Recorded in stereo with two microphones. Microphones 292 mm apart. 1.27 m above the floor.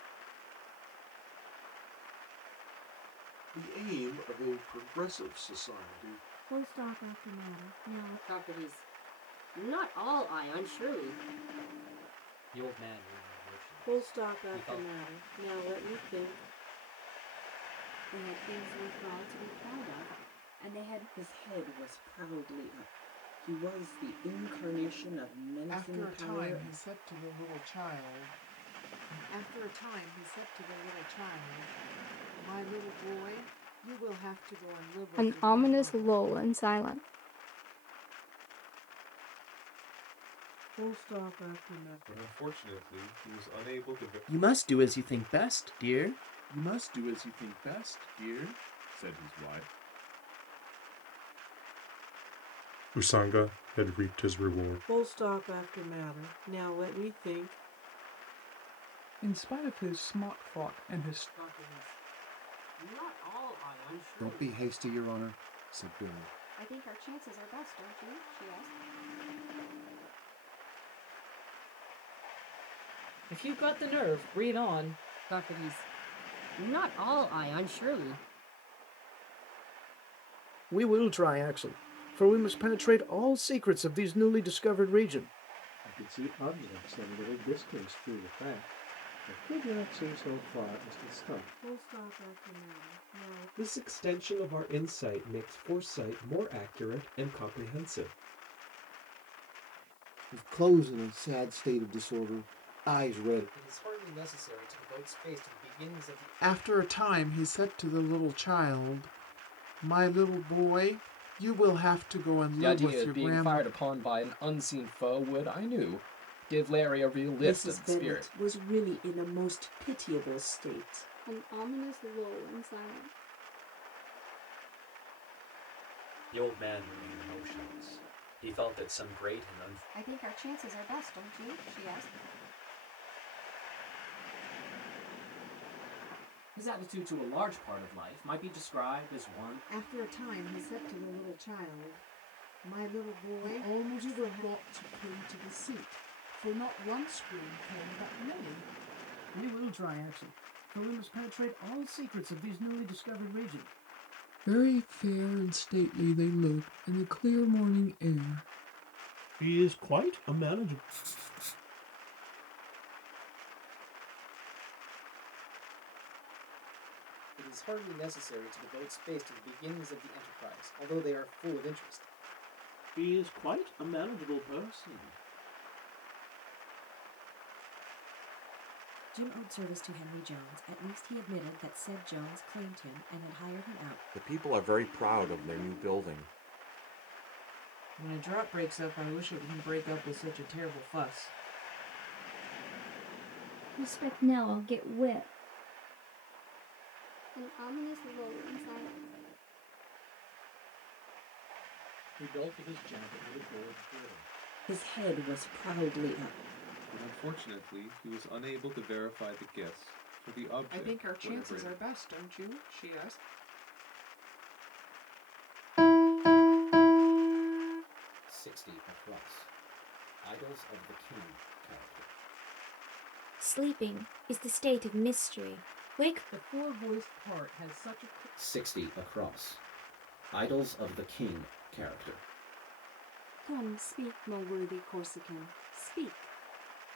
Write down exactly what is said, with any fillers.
The aim of a progressive society. Full stop after matter. No. Socrates. Not all ions, surely. The old man were Full stop after matter. Now let me think. They had things worthwhile to be proud of. And they had... His head was proudly up. He was the incarnation of menacing power. After a time, he said to the little child... After a time, he said to the little child, my little boy, you will have to go and live with An ominous lull and silence. Full stop after that. But unfortunately, he was unable to... You must do as you think best, dear. You must do as you think best, dear, said his wife. Usanga had reaped his reward. Full stop after matter. Now let me think. In spite of his smock frock and his stockings. Not all ions. Don't be hasty, Your Honor, said Billy. I think our chances are best, don't you? She asked. If you've got the nerve, read on. Socrates. Not all ions, surely. We will try, Axel, for we must penetrate all secrets of these newly discovered region. I can see objects that a little distance through the fact. I could not see so far as to stop. Full stop after now. No. This extension of our insight makes foresight more accurate and comprehensive. His clothes in a sad state of disorder, eyes red. It is hardly necessary to devote space to the beginnings of the... After a time, he said to the little child, my little boy, you will have to go and live with your grandma. The idea of being grandma. fired upon by an unseen foe would, I knew, give Larry a real lift of the spirit. Missus Bennet was really in a most pitiable state. An ominous lull and silence. The old man remained motionless. He felt that some great and unf- I think our chances are best, don't you? She asked. His attitude to a large part of life might be described as one. After a time, he said to the little child, my little boy, almost forgot to come to the seat, for not one scream came but many. We will try, Axel, for we must penetrate all secrets of these newly discovered regions. Very fair and stately they look in the clear morning air. He is quite a manager. It is hardly necessary to devote space to the beginnings of the enterprise, although they are full of interest. He is quite a manageable person. Jim owed service to Henry Jones. At least he admitted that said Jones claimed him and had hired him out. The people are very proud of their new building. When a drought breaks up, I wish it wouldn't break up with such a terrible fuss. I suspect now I'll get wet. An ominous lull in silence. He belted his jacket with a gold girdle. His head was proudly up. But unfortunately, he was unable to verify the guess for the object. I think our chances are best, don't you? She asked. Sixty across. Idols of the King character. Sleeping is the state of mystery. Wake. The four-voiced part has such a... Sixty across. Idols of the King character. Come, speak, my worthy Corsican. Speak.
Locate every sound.
3.5 s a man speaking: 60° right (ahead or behind), 3.5 m
6.5 s a woman speaking: 75° right (ahead or behind), 0.6 m
8.3 s a man speaking: 60° right (ahead or behind), 3 m
12.5 s a man speaking: 30° right (ahead or behind), 2.5 m
13.9 s a woman speaking: 60° right (ahead or behind), 4 m
18.1 s a woman speaking: 75° right (ahead or behind), 3.5 m
21.2 s a woman speaking: 55° right (ahead or behind), 3.5 m
25.7 s a woman speaking: 85° right, 1.7 m
29.3 s a woman speaking: 60° right (ahead or behind), 1.4 m
35.2 s a woman speaking: 10° left (ahead or behind), 0.5 m
40.8 s a woman speaking: 60° right (ahead or behind), 1.5 m
42.1 s a man speaking: 35° right (ahead or behind), 3.5 m
44.3 s a man speaking: 40° left (ahead or behind), 0.6 m
46.5 s a man speaking: 40° right (ahead or behind), 1.2 m
53.0 s a man speaking: 45° left (ahead or behind), 0.7 m
54.9 s a woman speaking: 70° right (ahead or behind), 1.5 m
59.2 s a woman speaking: 5° left (ahead or behind), 1.0 m
61.4 s a man speaking: 70° right (ahead or behind), 3.5 m
64.2 s a man speaking: 65° right (ahead or behind), 0.7 m
66.6 s a woman speaking: 70° right (ahead or behind), 2.5 m
73.3 s a woman speaking: 30° right (ahead or behind), 1.2 m
75.3 s a man speaking: 65° right (ahead or behind), 0.6 m
80.7 s a man speaking: centre (ahead or behind), 0.6 m
85.8 s a man speaking: 70° right (ahead or behind), 1.9 m
91.6 s a woman speaking: 30° right (ahead or behind), 3.5 m
93.6 s a man speaking: 25° right (ahead or behind), 3 m
100.3 s a man speaking: 30° right (ahead or behind), 1.1 m
103.5 s a man speaking: 40° right (ahead or behind), 3.5 m
106.4 s a woman speaking: 55° left (ahead or behind), 0.7 m
112.6 s a man speaking: centre (ahead or behind), 1.0 m
117.4 s a woman speaking: 80° right, 2 m
121.3 s a woman speaking: 70° right (ahead or behind), 2.5 m
126.3 s a man speaking: 60° right (ahead or behind), 4 m
129.9 s a woman speaking: 30° right (ahead or behind), 3.5 m
136.6 s a man speaking: 80° right, 2 m
139.7 s a woman speaking: 30° right (ahead or behind), 3.5 m
143.4 s a woman speaking: 50° right (ahead or behind), 2 m
149.3 s a man speaking: 80° right, 1.0 m
154.5 s a woman speaking: 60° left (ahead or behind), 0.6 m
159.4 s a man speaking: 30° right (ahead or behind), 1.4 m
160.9 s writing: 75° right (ahead or behind), 1.1 m
167.4 s a man speaking: 45° right (ahead or behind), 1.7 m
173.0 s a man speaking: 75° right (ahead or behind), 3 m
179.1 s a woman speaking: 75° right (ahead or behind), 1.1 m
184.2 s a man speaking: 30° right (ahead or behind), 0.7 m
188.0 s a woman speaking: 30° right (ahead or behind), 3 m
193.8 s a woman speaking: 40° right (ahead or behind), 0.9 m
197.3 s a woman speaking: 70° right (ahead or behind), 2.5 m
202.2 s a man speaking: 50° right (ahead or behind), 1.6 m
204.7 s a woman speaking: 65° right (ahead or behind), 2.5 m
206.9 s a man speaking: 40° right (ahead or behind), 1.2 m
210.7 s a woman speaking: 45° right (ahead or behind), 2 m
215.8 s a piano: 10° right (ahead or behind), 0.7 m
218.3 s a man speaking: 25° right (ahead or behind), 3 m
223.4 s a woman speaking: 25° right (ahead or behind), 1.1 m
226.3 s a woman speaking: 50° right (ahead or behind), 1.0 m
228.4 s a man speaking: 85° right, 1.8 m
233.4 s a woman speaking: 65° right (ahead or behind), 2.5 m